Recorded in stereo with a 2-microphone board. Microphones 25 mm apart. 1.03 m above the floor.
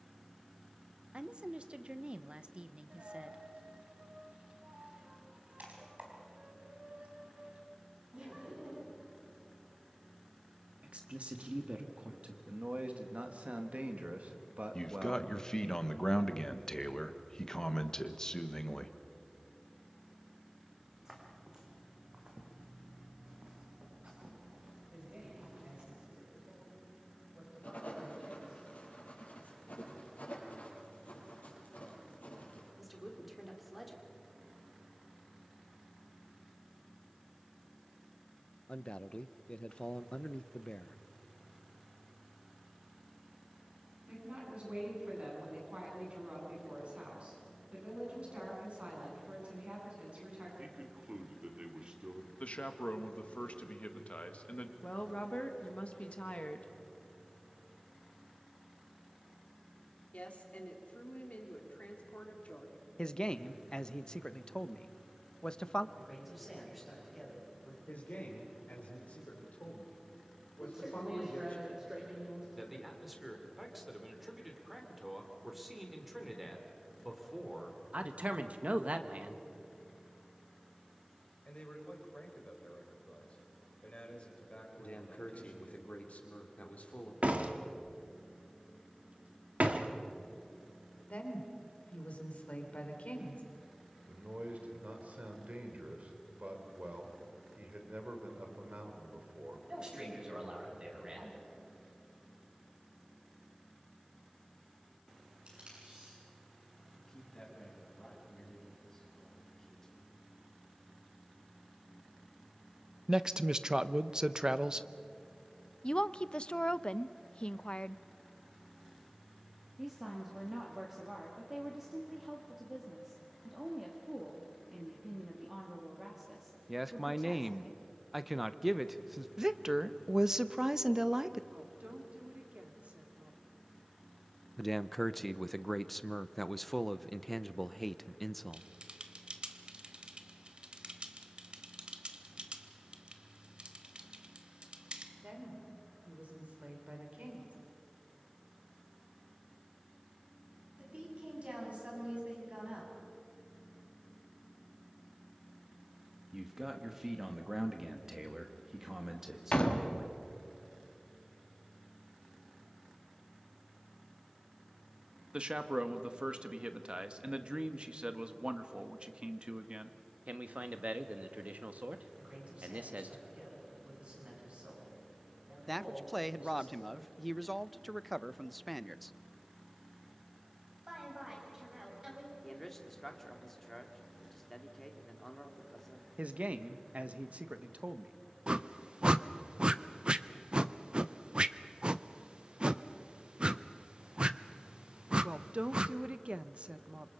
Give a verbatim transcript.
I misunderstood your name last evening, he said. Explicitly verquotum. The noise did not sound dangerous, but You've well, got your feet on the ground again, Taylor, he commented soothingly. Mister Wooten turned up his ledger. Undoubtedly, it had fallen underneath the bear. McNutt was waiting for them when they quietly drew up before his house. The village was dark and silent, for its inhabitants retired. He concluded that they were still... The chaperone was the first to be hypnotized, and then... Well, Robert, you must be tired. Yes, and it threw him into a transport of joy. His game, as he'd secretly told me, was to follow... The grains of sand are stuck together. His game, as he'd secretly told me, was to follow... that the atmospheric effects that have been attributed to Krakatoa were seen in Trinidad before. I determined to know that man. And they were quite frank about their enterprise. Bananas and tobacco. Dan curtsied with a great smirk that was full of... Then he was enslaved by the kings. The noise did not sound dangerous, but, well, he had never been up a mountain before. No strangers are allowed up there, Rad. Keep that rabbit right where you want this to go. Next to Miss Trotwood, said Traddles. You won't keep the store open? He inquired. These signs were not works of art, but they were distinctly helpful to business, and only a fool, in the opinion of the Honorable Rastus. You ask my name. I cannot give it, since Victor was surprised and delighted. Oh, don't do it again, said Bob. Madame curtsied with a great smirk that was full of intangible hate and insult. Then he was enslaved by the kings. The beat came down as suddenly as they had gone up. You've got your feet on the ground again, Taylor, he commented soothingly. The chaperone was the first to be hypnotized, and the dream, she said, was wonderful when she came to again. Can we find a better than the traditional sort? And this has... That which play had robbed him of, he resolved to recover from the Spaniards. By and by, we turn out, and we... He enriched the structure of his church, which is dedicated in honor of the Blessed. His game, as he'd secretly told me. Well, don't do it again, said Mop.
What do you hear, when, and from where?
1.1 s a woman speaking: 45° right (ahead or behind), 0.9 m
2.9 s a dropped coin: 85° right, 4 m
8.1 s laughter: 55° right (ahead or behind), 10 m
10.8 s a woman speaking: 60° right (ahead or behind), 1.6 m
12.5 s a man speaking: 65° right (ahead or behind), 1.9 m
14.7 s a man speaking: 30° left (ahead or behind), 1.2 m
20.8 s footsteps: 15° right (ahead or behind), 4.5 m; by 25.9 s 75° right (ahead or behind), 7.5 m
24.9 s a man speaking: 50° right (ahead or behind), 5.5 m
27.6 s writing: 80° left, 5 m
32.8 s a woman speaking: centre (ahead or behind), 3.5 m
38.7 s a man speaking: 45° left (ahead or behind), 0.6 m
44.0 s a woman speaking: 55° right (ahead or behind), 8.5 m
50.6 s a man speaking: 40° right (ahead or behind), 2.5 m
52.4 s a man speaking: 65° left (ahead or behind), 1.7 m
54.8 s a woman speaking: 55° left (ahead or behind), 1.5 m
60.1 s a woman speaking: 70° left (ahead or behind), 3 m
63.0 s a man speaking: 35° left (ahead or behind), 0.8 m
66.0 s a man speaking: centre (ahead or behind), 8 m
67.9 s a man speaking: 80° left, 3.5 m
70.6 s a woman speaking: 25° right (ahead or behind), 4 m
72.6 s a man speaking: 5° right (ahead or behind), 3 m
77.9 s a man speaking: 65° right (ahead or behind), 1.4 m
81.5 s a man speaking: 45° left (ahead or behind), 4.5 m
84.8 s a man speaking: 75° left (ahead or behind), 3 m
87.2 s a door slam: 75° right (ahead or behind), 1.4 m
91.1 s a woman speaking: 70° left (ahead or behind), 3.5 m
94.1 s a man speaking: 80° right, 3 m
99.7 s a man speaking: 40° right (ahead or behind), 7.5 m
105.5 s tape being pulled: 50° right (ahead or behind), 8.5 m
106.9 s a man speaking: 25° left (ahead or behind), 7.5 m
113.1 s a man speaking: 25° right (ahead or behind), 0.7 m
115.8 s a woman speaking: 40° left (ahead or behind), 0.5 m
119.8 s a woman speaking: 15° right (ahead or behind), 2 m
126.7 s a man speaking: 5° right (ahead or behind), 0.7 m
129.4 s a woman speaking: 20° right (ahead or behind), 0.8 m
131.5 s a woman speaking: 65° right (ahead or behind), 2.5 m
134.6 s a man speaking: 10° left (ahead or behind), 0.6 m
138.5 s typing on a keyboard: 45° right (ahead or behind), 1.5 m
145.2 s a woman speaking: 80° right, 3.5 m
150.8 s a woman speaking: 55° right (ahead or behind), 6.5 m
156.3 s a man speaking: 20° right (ahead or behind), 1.2 m
159.5 s a door slam: 50° left (ahead or behind), 1.7 m
165.3 s a man speaking: 45° right (ahead or behind), 1.2 m
170.3 s a man speaking: 80° right, 1.3 m
172.2 s a man speaking: 60° right (ahead or behind), 8 m
175.7 s a man speaking: centre (ahead or behind), 0.5 m
180.9 s a woman speaking: 25° right (ahead or behind), 6.5 m
182.4 s a man speaking: 15° left (ahead or behind), 2 m
186.2 s a man speaking: 60° right (ahead or behind), 1.0 m
188.5 s a whoosh: 40° right (ahead or behind), 0.6 m
195.2 s a woman speaking: 50° right (ahead or behind), 0.7 m